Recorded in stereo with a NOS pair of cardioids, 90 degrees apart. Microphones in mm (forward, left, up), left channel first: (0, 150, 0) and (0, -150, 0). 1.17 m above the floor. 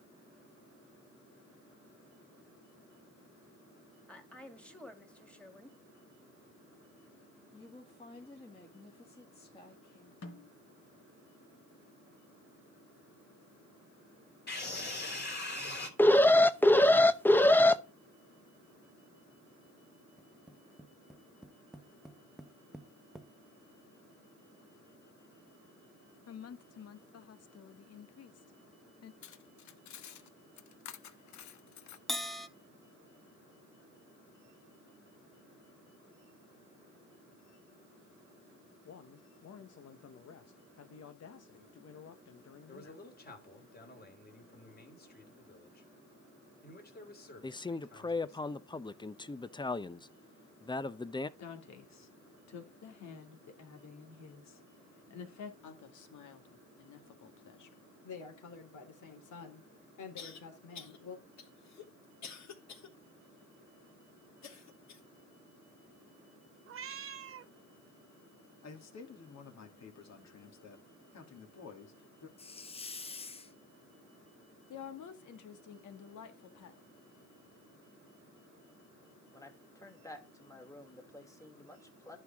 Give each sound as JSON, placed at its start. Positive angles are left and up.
{"t": 4.1, "sound": "a woman speaking", "azimuth_deg": 5, "distance_m": 2.5}
{"t": 7.5, "sound": "a woman speaking", "azimuth_deg": 20, "distance_m": 2.5}
{"t": 10.2, "sound": "a snare drum", "azimuth_deg": 45, "distance_m": 3.0}
{"t": 14.5, "sound": "a scream", "azimuth_deg": 30, "distance_m": 3.5}
{"t": 16.0, "sound": "an alarm", "azimuth_deg": 5, "distance_m": 0.7}
{"t": 20.2, "sound": "tapping", "azimuth_deg": 0, "distance_m": 0.9}
{"t": 26.3, "sound": "a woman speaking", "azimuth_deg": 50, "distance_m": 1.1}
{"t": 29.2, "sound": "cutlery clinking", "azimuth_deg": 65, "distance_m": 1.0}
{"t": 32.1, "sound": "a bell", "azimuth_deg": 0, "distance_m": 1.1}
{"t": 38.9, "sound": "a man speaking", "azimuth_deg": 50, "distance_m": 1.1}
{"t": 42.7, "sound": "a man speaking", "azimuth_deg": 30, "distance_m": 3.5}
{"t": 47.4, "sound": "a man speaking", "azimuth_deg": 15, "distance_m": 0.7}
{"t": 51.4, "sound": "a woman speaking", "azimuth_deg": 55, "distance_m": 2.5}
{"t": 55.6, "sound": "a woman speaking", "azimuth_deg": 70, "distance_m": 2.0}
{"t": 58.0, "sound": "a woman speaking", "azimuth_deg": 70, "distance_m": 3.5}
{"t": 60.2, "sound": "a cough", "azimuth_deg": 60, "distance_m": 3.5}
{"t": 66.7, "sound": "a cat meowing", "azimuth_deg": -45, "distance_m": 1.0}
{"t": 68.6, "sound": "a man speaking", "azimuth_deg": 55, "distance_m": 3.0}
{"t": 72.4, "sound": "a hiss", "azimuth_deg": 20, "distance_m": 0.6}
{"t": 74.7, "sound": "a woman speaking", "azimuth_deg": 70, "distance_m": 1.9}
{"t": 79.3, "sound": "a man speaking", "azimuth_deg": 10, "distance_m": 2.5}